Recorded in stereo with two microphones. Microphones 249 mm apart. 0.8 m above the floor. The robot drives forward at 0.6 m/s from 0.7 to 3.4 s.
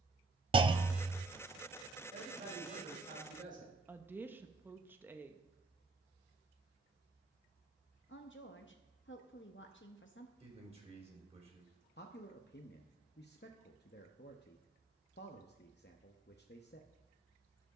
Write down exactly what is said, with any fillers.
A dish of poached egg. Popular opinion, respectful to their authority, follows the example which they set.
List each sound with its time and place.
0.5 s a clunk: 20° right (ahead or behind), 0.6 m; by 1.2 s 15° right (ahead or behind), 0.9 m
2.1 s a woman speaking: 25° right (ahead or behind), 4 m; by 3.7 s 35° right (ahead or behind), 3.5 m
3.9 s a woman speaking: 10° right (ahead or behind), 0.7 m
8.1 s a woman speaking: 50° left (ahead or behind), 0.7 m
10.4 s a man speaking: 25° right (ahead or behind), 3 m
12.0 s a man speaking: 45° left (ahead or behind), 0.6 m